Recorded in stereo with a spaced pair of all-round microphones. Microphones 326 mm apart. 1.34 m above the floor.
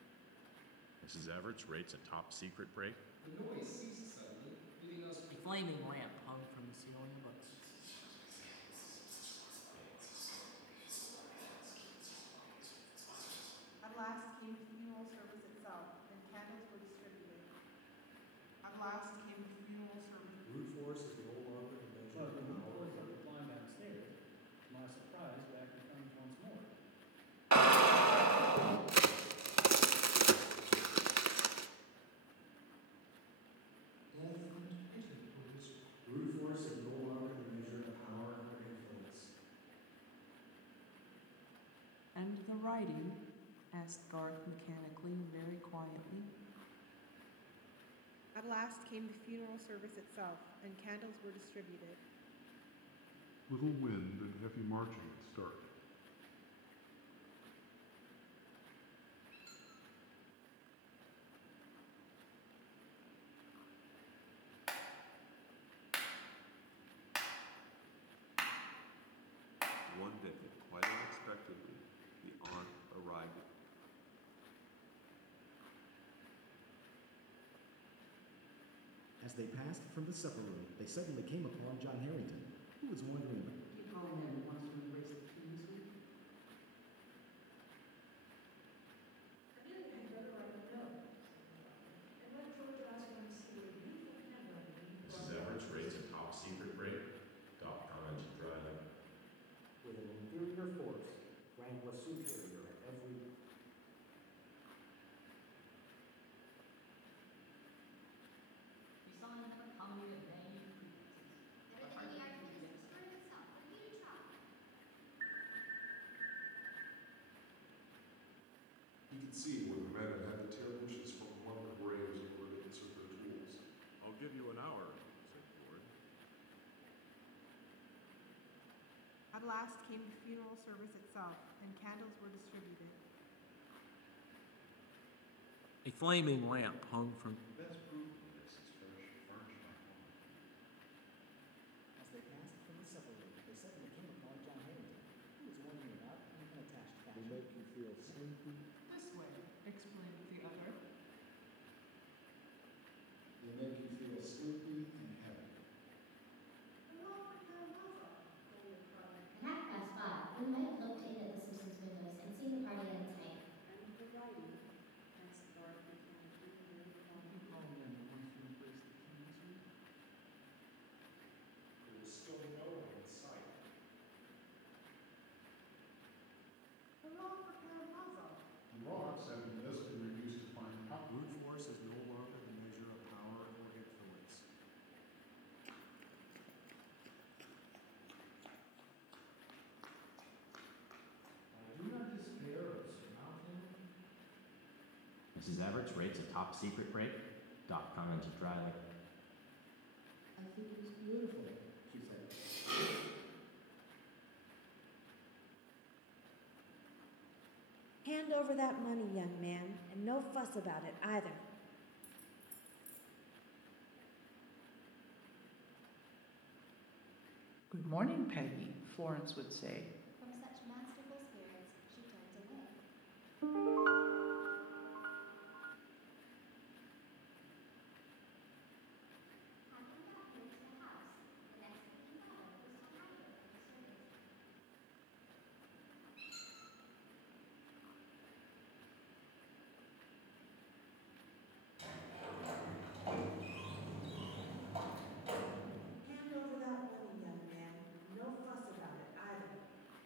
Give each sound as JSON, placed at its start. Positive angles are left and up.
{"t": 1.0, "sound": "a man speaking", "side_deg": -45, "distance_m": 0.6}
{"t": 3.2, "sound": "a man speaking", "side_deg": -65, "distance_m": 6.5}
{"t": 5.3, "sound": "a man speaking", "side_deg": 70, "distance_m": 1.2}
{"t": 7.4, "sound": "whispering", "side_deg": 25, "distance_m": 9.0}
{"t": 13.8, "sound": "a woman speaking", "side_deg": 10, "distance_m": 3.0}
{"t": 18.6, "sound": "a woman speaking", "side_deg": 85, "distance_m": 2.5}
{"t": 20.4, "sound": "a man speaking", "side_deg": 20, "distance_m": 4.0}
{"t": 22.1, "sound": "a man speaking", "side_deg": -25, "distance_m": 3.5}
{"t": 27.5, "sound": "a drill", "side_deg": -55, "distance_m": 1.2}
{"t": 28.9, "sound": "a crack", "side_deg": -50, "distance_m": 0.6}
{"t": 34.1, "sound": "a woman speaking", "side_deg": -80, "distance_m": 5.0}
{"t": 36.1, "sound": "a man speaking", "side_deg": -50, "distance_m": 4.5}
{"t": 42.1, "sound": "a woman speaking", "side_deg": 85, "distance_m": 1.1}
{"t": 48.4, "sound": "a woman speaking", "side_deg": -25, "distance_m": 0.8}
{"t": 53.5, "sound": "a man speaking", "side_deg": 70, "distance_m": 0.7}
{"t": 59.3, "sound": "a squeak", "side_deg": -60, "distance_m": 3.0}
{"t": 64.7, "sound": "a clap", "side_deg": 0, "distance_m": 3.0}
{"t": 69.9, "sound": "a man speaking", "side_deg": -55, "distance_m": 1.2}
{"t": 72.5, "sound": "snoring", "side_deg": -15, "distance_m": 5.0}
{"t": 79.2, "sound": "a man speaking", "side_deg": -45, "distance_m": 1.1}
{"t": 83.6, "sound": "a man speaking", "side_deg": 60, "distance_m": 4.0}
{"t": 89.5, "sound": "a woman speaking", "side_deg": -40, "distance_m": 6.0}
{"t": 95.0, "sound": "a man speaking", "side_deg": -45, "distance_m": 5.0}
{"t": 99.8, "sound": "a man speaking", "side_deg": -10, "distance_m": 4.5}
{"t": 102.2, "sound": "keys jangling", "side_deg": 70, "distance_m": 3.0}
{"t": 109.1, "sound": "a man speaking", "side_deg": 60, "distance_m": 1.7}
{"t": 111.7, "sound": "a woman speaking", "side_deg": 40, "distance_m": 5.0}
{"t": 115.2, "sound": "an alarm", "side_deg": -75, "distance_m": 3.0}
{"t": 119.1, "sound": "a man speaking", "side_deg": -85, "distance_m": 3.0}
{"t": 124.0, "sound": "a man speaking", "side_deg": 55, "distance_m": 1.0}
{"t": 129.3, "sound": "a woman speaking", "side_deg": 65, "distance_m": 0.6}
{"t": 135.8, "sound": "a man speaking", "side_deg": 55, "distance_m": 0.5}
{"t": 137.5, "sound": "a man speaking", "side_deg": 30, "distance_m": 3.0}
{"t": 142.0, "sound": "a man speaking", "side_deg": -15, "distance_m": 2.0}
{"t": 147.1, "sound": "a man speaking", "side_deg": 5, "distance_m": 1.0}
{"t": 148.9, "sound": "a woman speaking", "side_deg": -80, "distance_m": 1.4}
{"t": 153.4, "sound": "a man speaking", "side_deg": -65, "distance_m": 4.0}
{"t": 156.9, "sound": "a woman speaking", "side_deg": -35, "distance_m": 5.5}
{"t": 159.3, "sound": "a woman speaking", "side_deg": -30, "distance_m": 7.5}
{"t": 163.7, "sound": "a woman speaking", "side_deg": 30, "distance_m": 3.0}
{"t": 167.1, "sound": "a man speaking", "side_deg": -50, "distance_m": 1.8}
{"t": 171.8, "sound": "a man speaking", "side_deg": -30, "distance_m": 9.5}
{"t": 177.0, "sound": "a woman speaking", "side_deg": 5, "distance_m": 2.5}
{"t": 178.7, "sound": "a man speaking", "side_deg": 5, "distance_m": 8.5}
{"t": 181.1, "sound": "a man speaking", "side_deg": 75, "distance_m": 1.2}
{"t": 185.7, "sound": "running footsteps", "side_deg": -20, "distance_m": 1.5}
{"t": 191.5, "sound": "a man speaking", "side_deg": -30, "distance_m": 9.5}
{"t": 195.3, "sound": "a man speaking", "side_deg": 65, "distance_m": 0.9}
{"t": 200.4, "sound": "a man speaking", "side_deg": -70, "distance_m": 2.0}
{"t": 202.3, "sound": "dishes clattering", "side_deg": -80, "distance_m": 5.0}
{"t": 208.1, "sound": "a woman speaking", "side_deg": 25, "distance_m": 1.0}
{"t": 212.0, "sound": "keys jangling", "side_deg": -30, "distance_m": 2.5}
{"t": 217.7, "sound": "a woman speaking", "side_deg": 5, "distance_m": 1.4}
{"t": 220.2, "sound": "a woman speaking", "side_deg": -10, "distance_m": 2.5}
{"t": 223.4, "sound": "a piano", "side_deg": -60, "distance_m": 0.5}
{"t": 229.7, "sound": "a woman speaking", "side_deg": -55, "distance_m": 7.0}
{"t": 236.2, "sound": "a squeak", "side_deg": 15, "distance_m": 6.0}
{"t": 241.8, "sound": "a sliding door", "side_deg": -20, "distance_m": 2.5}
{"t": 246.0, "sound": "a woman speaking", "side_deg": -30, "distance_m": 5.0}